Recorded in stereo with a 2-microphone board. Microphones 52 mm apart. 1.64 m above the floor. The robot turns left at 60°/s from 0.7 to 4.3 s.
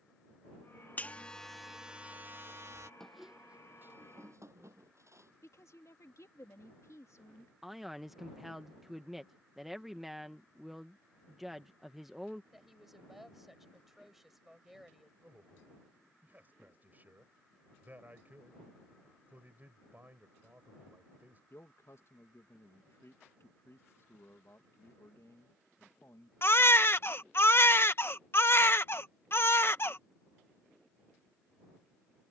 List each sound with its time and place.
1.0 s a buzzer: 35° left (ahead or behind); by 2.9 s 70° right (ahead or behind)
3.0 s a squeak: 5° left; by 5.3 s 70° right
5.4 s a woman speaking: 75° left (ahead or behind)
7.6 s a man speaking: 5° right (ahead or behind)
12.5 s a woman speaking: 5° right (ahead or behind)
15.2 s a man speaking: 35° right (ahead or behind)
21.5 s a man speaking: 60° left (ahead or behind)
26.4 s a baby crying: 50° left (ahead or behind)